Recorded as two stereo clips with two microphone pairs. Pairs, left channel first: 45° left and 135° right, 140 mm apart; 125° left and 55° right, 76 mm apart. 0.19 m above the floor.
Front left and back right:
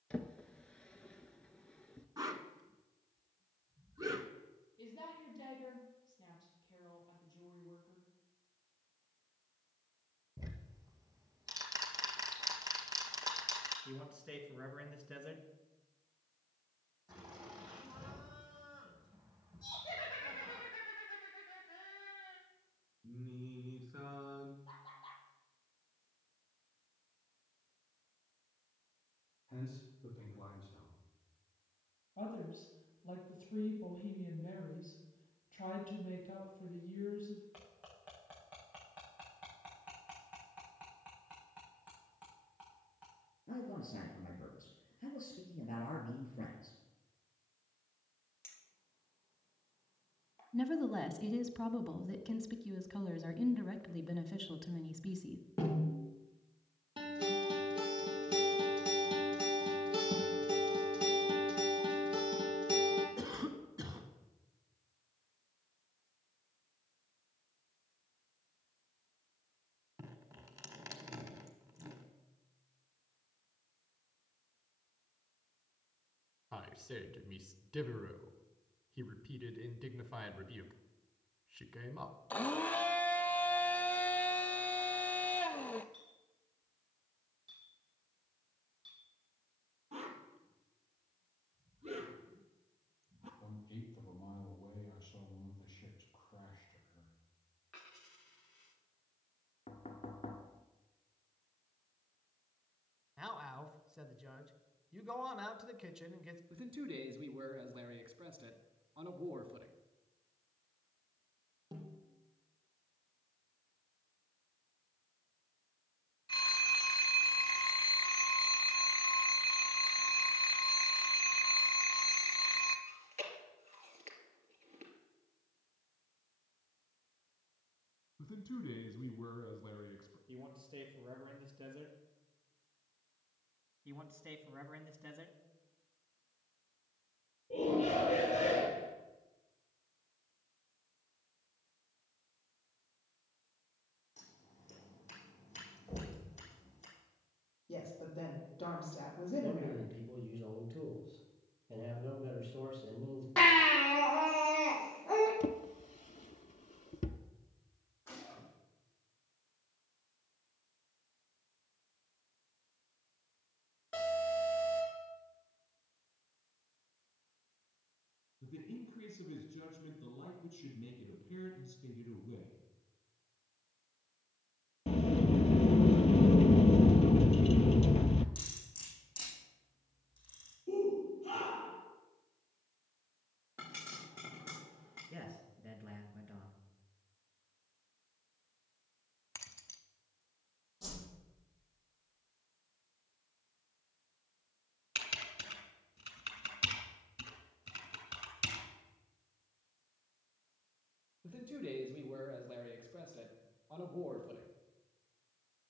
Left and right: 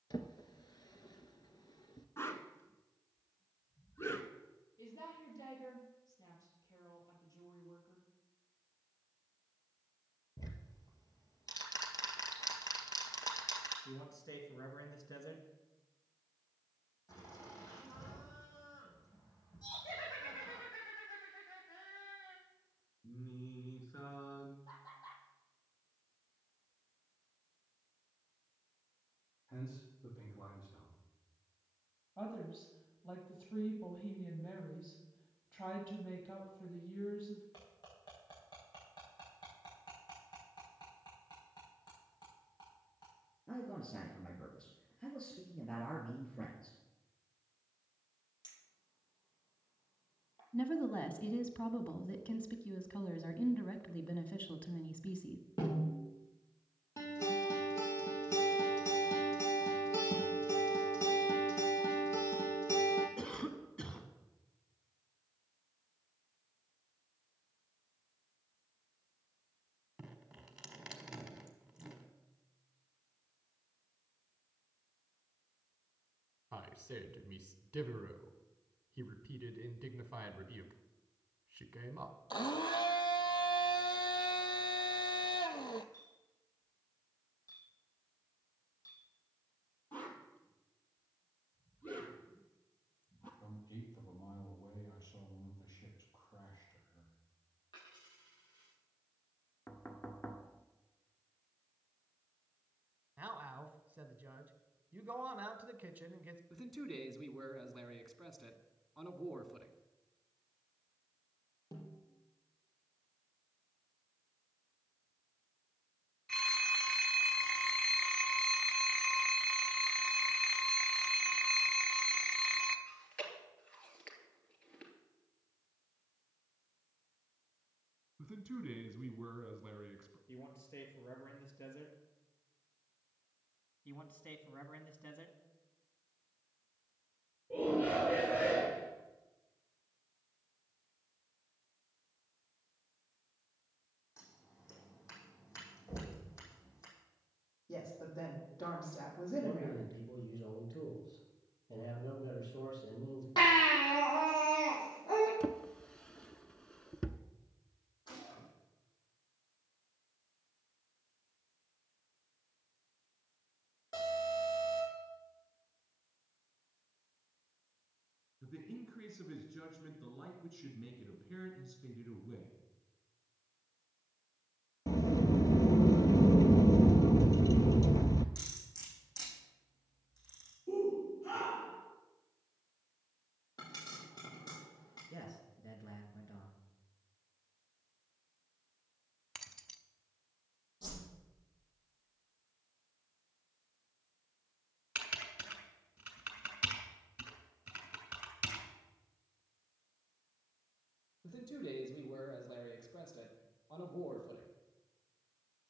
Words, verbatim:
Is that your dagger? Snapped Carol at the jewelry worker. Do you want to stay forever in this desert? Nissan. Hence the pink limestone. Others, like the three Bohemian Marys, tried to make up for the years of I once sang for my purpose. I was speaking about our being friends. Nevertheless, it is probable that conspicuous colors are indirectly beneficial to many species. I said Miss Devereaux, he repeated in dignified rebuke. She came up. One eighth of a mile away, I saw one of the ships crash to her. Now, Alf, said the judge, you go on out to the kitchen and get... Within two days, we were, as Larry expressed it, on a war footing. Within two days, we were, as Larry expressed... You want to stay forever in this desert? You want to stay forever in this desert? Yes, but then Darmstadt was in America. Ordinary people use only tools and have no better source and means. With the increase of his judgment, the light which should make it apparent has faded away. Yes, Ned Land went on. Within two days, we were, as Larry expressed it, on a war footing.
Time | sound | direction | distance
0.1 | a drawer | 130° left | 1.1 m
2.2 | a whoosh | 170° left | 1.2 m
4.8 | a woman speaking | 105° left | 5 m
10.4 | ticking | 160° left | 1.8 m
13.8 | a man speaking | 140° left | 3 m
17.1 | laughter | 165° left | 8 m
19.6 | laughter | 100° left | 9 m
23.0 | singing | 165° left | 2.5 m
24.7 | laughter | 95° left | 5.5 m
29.5 | a man speaking | 100° left | 7 m
32.2 | a woman speaking | 60° left | 6 m
37.5 | cutlery clinking | 140° left | 8 m
43.5 | a man speaking | 45° left | 4.5 m
48.4 | a clink | 115° left | 3.5 m
50.5 | a woman speaking | 135° left | 1.3 m
55.6 | a snare drum | 115° left | 7.5 m
57.0 | a guitar | 175° left | 2.5 m
63.2 | a cough | 170° right | 1.7 m
70.0 | dripping | 125° right | 1.6 m
76.5 | a man speaking | 75° right | 1.0 m
82.3 | a blender | 125° left | 0.8 m
85.9 | a clink | 170° left | 4.5 m
89.9 | a whoosh | 170° right | 2 m
93.4 | a man speaking | 105° left | 4.5 m
97.7 | a dropped coin | 125° left | 7.5 m
99.7 | knocking | 65° left | 1.7 m
103.2 | a man speaking | 65° right | 1.0 m
106.5 | a man speaking | 150° right | 1.6 m
111.7 | a snare drum | 165° left | 4 m
116.3 | a phone ringing | 50° left | 1.1 m
122.9 | chewing | 165° right | 2.5 m
128.2 | a man speaking | 15° left | 1.4 m
130.3 | a man speaking | 170° left | 3 m
133.8 | a man speaking | 165° left | 1.6 m
137.5 | a shout | 60° left | 2.5 m
144.2 | scissors | 75° left | 5.5 m
145.9 | knocking | 105° left | 4 m
147.7 | a woman speaking | 90° left | 6 m
149.4 | a man speaking | 155° left | 5 m
153.4 | a baby crying | 125° left | 6.5 m
155.4 | a drawer | 45° left | 0.7 m
158.1 | a gunshot | 115° left | 7.5 m
163.9 | an alarm | 120° left | 4.5 m
168.4 | a man speaking | 45° left | 3 m
174.9 | a sliding door | 85° left | 0.7 m
178.3 | cutlery clinking | 95° left | 5.5 m
180.7 | a shout | 80° left | 3.5 m
183.6 | a pop | 150° left | 9 m
185.1 | a man speaking | 150° left | 3.5 m
189.3 | keys jangling | 55° left | 0.9 m
190.8 | a whoosh | 130° left | 8 m
194.9 | typing on a keyboard | 120° right | 2 m
201.2 | a man speaking | 145° left | 4 m